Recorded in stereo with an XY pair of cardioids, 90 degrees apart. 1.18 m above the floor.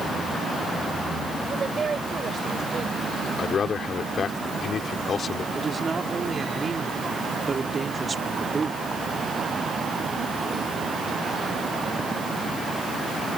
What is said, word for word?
I'd rather have it back than anything else in the book. It is not only a green, but a dangerous book.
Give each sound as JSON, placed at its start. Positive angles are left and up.
{"t": 1.5, "sound": "a woman speaking", "azimuth_deg": -40}
{"t": 3.4, "sound": "a man speaking", "azimuth_deg": 60}
{"t": 5.5, "sound": "a woman speaking", "azimuth_deg": -35}